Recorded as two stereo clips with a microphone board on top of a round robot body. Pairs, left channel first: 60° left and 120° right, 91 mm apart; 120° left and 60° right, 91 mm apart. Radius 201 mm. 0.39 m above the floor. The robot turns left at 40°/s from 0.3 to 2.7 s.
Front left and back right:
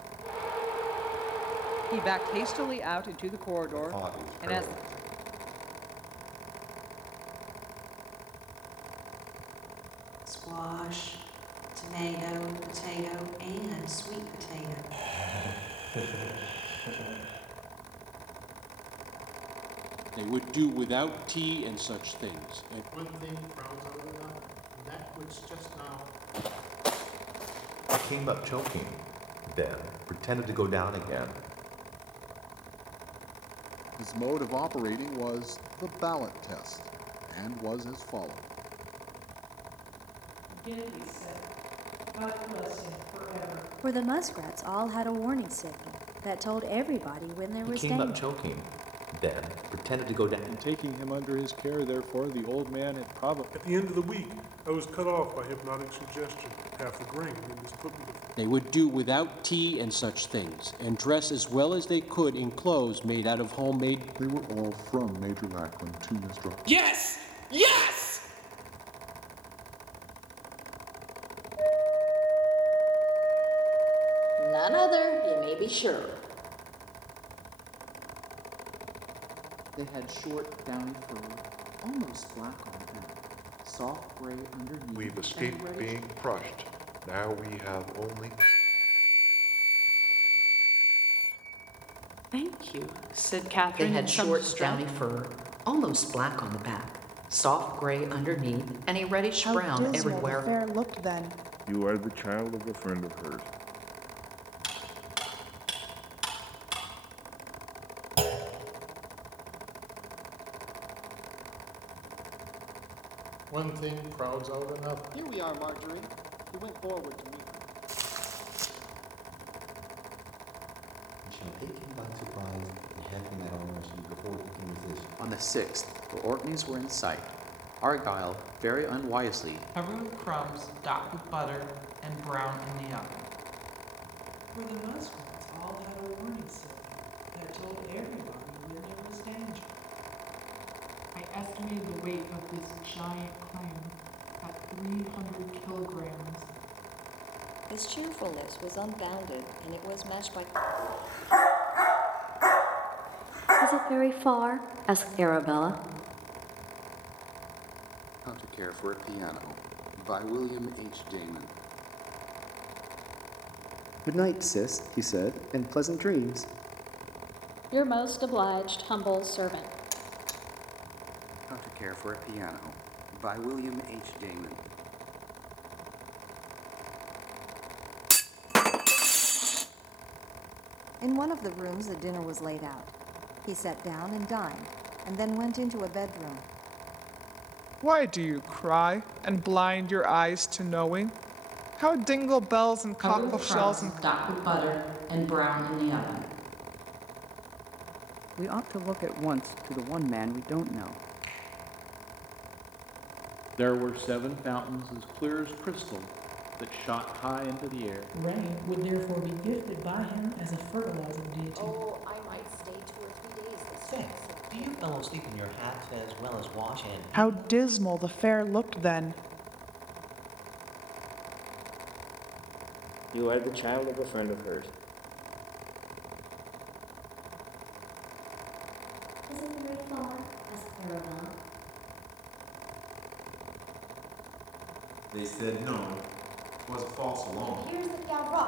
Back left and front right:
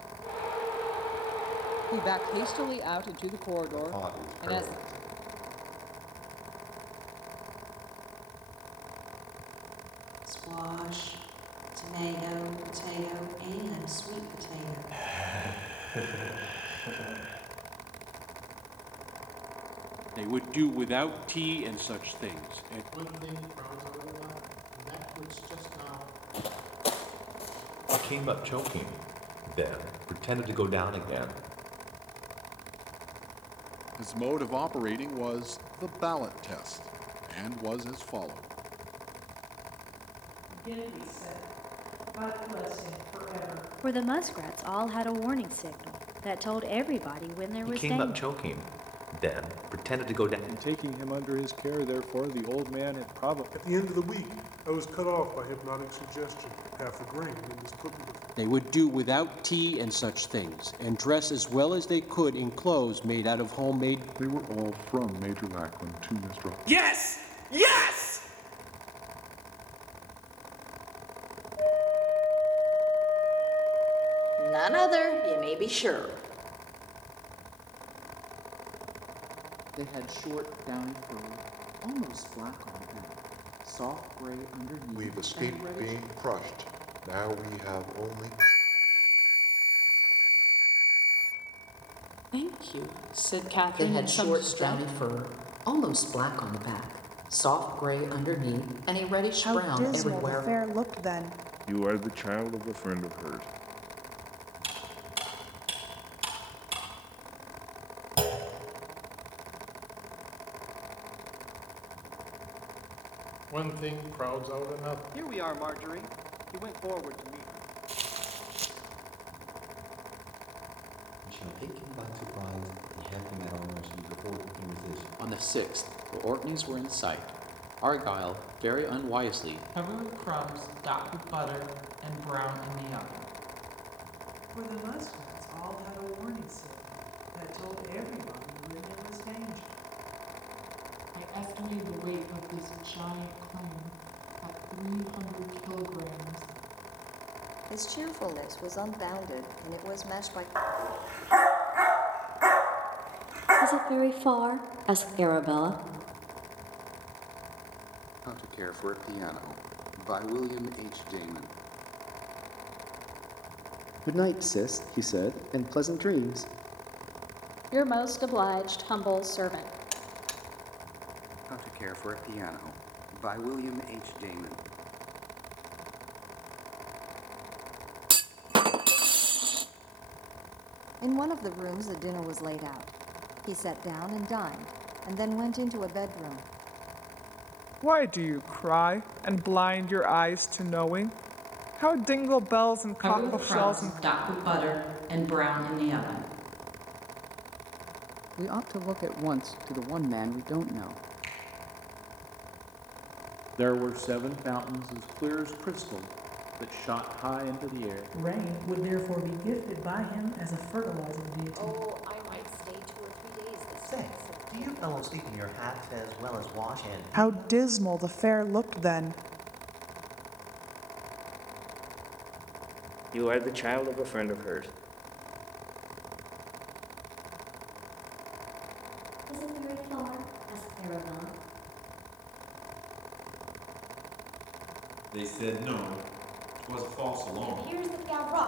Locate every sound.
1.9 s a woman speaking: 165° left, 1.2 m; by 4.7 s 130° left, 1.2 m
3.7 s a man speaking: 175° left, 4 m
10.3 s a woman speaking: 25° right, 6 m
14.9 s laughter: 140° right, 4 m
20.2 s a man speaking: 125° right, 1.6 m
22.9 s a man speaking: 25° right, 6.5 m
26.3 s footsteps: 140° left, 1.2 m
27.9 s a man speaking: 70° right, 2.5 m
34.0 s a man speaking: 25° left, 1.0 m
40.5 s a woman speaking: 125° right, 6 m
43.8 s a woman speaking: 165° right, 1.5 m
47.7 s a man speaking: 155° right, 2.5 m
50.5 s a man speaking: 95° right, 1.0 m
53.5 s a man speaking: 175° left, 2 m
58.4 s a man speaking: 85° left, 1.0 m
64.2 s a man speaking: 130° right, 1.3 m
66.7 s a shout: 125° right, 2.5 m
71.6 s a flute: 120° left, 4.5 m
74.4 s a woman speaking: 30° left, 2.5 m
79.8 s a woman speaking: 90° right, 1.7 m
84.9 s a man speaking: 15° right, 2 m
88.4 s a flute: 70° left, 0.9 m
92.3 s a woman speaking: 135° left, 1.9 m
93.8 s a woman speaking: 160° left, 3 m
99.4 s a woman speaking: 100° right, 1.4 m
101.7 s a man speaking: 30° left, 1.0 m
104.6 s cutlery clinking: 40° right, 4.5 m
108.2 s a clunk: 95° right, 2.5 m
113.5 s a man speaking: 165° right, 3 m
115.1 s a man speaking: 50° left, 1.9 m
117.9 s tearing paper: 60° right, 1.0 m
121.2 s a man speaking: 85° right, 3.5 m
125.2 s a man speaking: 70° right, 1.9 m
129.8 s a woman speaking: 35° right, 4.5 m
134.6 s a woman speaking: 120° right, 5.5 m
141.2 s a woman speaking: 20° right, 6.5 m
147.7 s a woman speaking: 70° left, 1.9 m
150.6 s a dog barking: straight ahead, 2.5 m
153.6 s a woman speaking: 45° right, 1.9 m
158.2 s a man speaking: 85° left, 1.8 m
164.1 s a man speaking: 100° left, 1.5 m
167.7 s a woman speaking: 80° left, 1.6 m
169.9 s a buzzer: 40° left, 1.7 m
171.5 s a man speaking: straight behind, 1.9 m
178.1 s a clunk: 30° right, 0.5 m
181.0 s a woman speaking: 85° right, 1.3 m
187.8 s a woman speaking: 160° left, 0.8 m
193.0 s a woman speaking: 75° right, 7 m
198.4 s a man speaking: 65° right, 0.9 m
201.2 s a finger snap: 75° right, 7 m
203.6 s a man speaking: 10° right, 1.7 m
208.1 s a woman speaking: 125° right, 4 m
211.6 s a woman speaking: 80° right, 3 m
213.9 s a man speaking: 115° right, 3.5 m
217.1 s a woman speaking: 10° right, 1.0 m
223.1 s a man speaking: 30° left, 1.7 m
229.3 s a woman speaking: 95° right, 8 m
235.1 s a man speaking: 65° right, 6 m
237.4 s a woman speaking: 80° right, 5 m